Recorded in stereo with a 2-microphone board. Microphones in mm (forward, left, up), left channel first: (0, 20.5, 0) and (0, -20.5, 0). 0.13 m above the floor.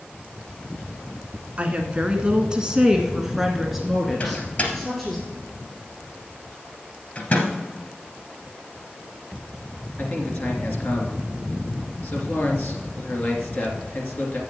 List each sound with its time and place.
1.6 s a woman speaking: 30° right (ahead or behind), 1.2 m; by 5.2 s 10° left (ahead or behind), 2 m
4.2 s a microwave: 35° left (ahead or behind), 2.5 m
10.0 s a man speaking: 50° left (ahead or behind), 2 m